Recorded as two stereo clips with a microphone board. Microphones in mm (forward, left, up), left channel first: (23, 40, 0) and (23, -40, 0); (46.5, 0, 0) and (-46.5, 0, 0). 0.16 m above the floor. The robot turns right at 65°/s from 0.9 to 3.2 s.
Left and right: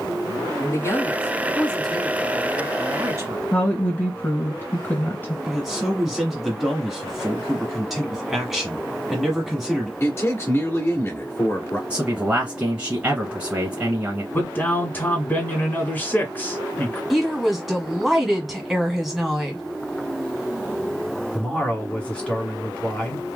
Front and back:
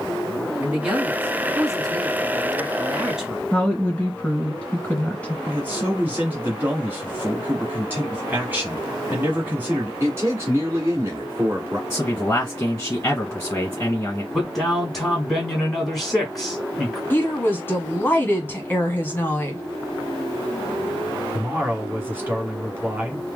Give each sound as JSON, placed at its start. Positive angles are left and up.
{"t": 0.6, "sound": "a man speaking", "azimuth_deg": 110, "distance_m": 1.2}
{"t": 3.5, "sound": "a woman speaking", "azimuth_deg": 60, "distance_m": 1.6}
{"t": 5.5, "sound": "a man speaking", "azimuth_deg": -170, "distance_m": 1.2}
{"t": 10.0, "sound": "a man speaking", "azimuth_deg": 135, "distance_m": 1.6}
{"t": 11.9, "sound": "a man speaking", "azimuth_deg": -35, "distance_m": 1.6}
{"t": 14.3, "sound": "a man speaking", "azimuth_deg": 90, "distance_m": 1.3}
{"t": 17.1, "sound": "a woman speaking", "azimuth_deg": -10, "distance_m": 1.3}
{"t": 21.3, "sound": "a man speaking", "azimuth_deg": 155, "distance_m": 1.5}